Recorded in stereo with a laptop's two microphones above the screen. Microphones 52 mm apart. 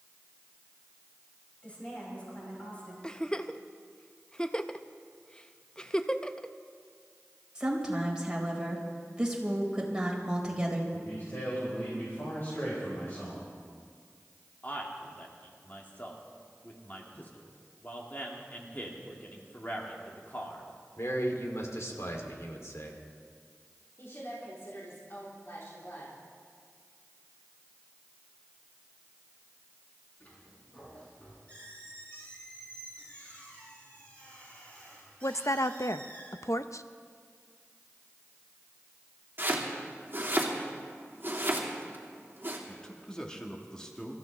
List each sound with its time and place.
1.6 s a woman speaking: 25° left (ahead or behind), 6 m
3.0 s a giggle: 15° left (ahead or behind), 0.6 m
7.5 s a woman speaking: 10° right (ahead or behind), 4.5 m
10.9 s a man speaking: 50° left (ahead or behind), 4 m
14.6 s a man speaking: 35° left (ahead or behind), 2 m
21.0 s a man speaking: 65° left (ahead or behind), 3 m
24.0 s a woman speaking: 55° left (ahead or behind), 3.5 m
30.2 s a squeak: 25° left (ahead or behind), 8 m
35.2 s a woman speaking: 70° left (ahead or behind), 0.6 m
39.4 s chopping: 40° right (ahead or behind), 2.5 m
42.7 s a man speaking: 15° left (ahead or behind), 1.4 m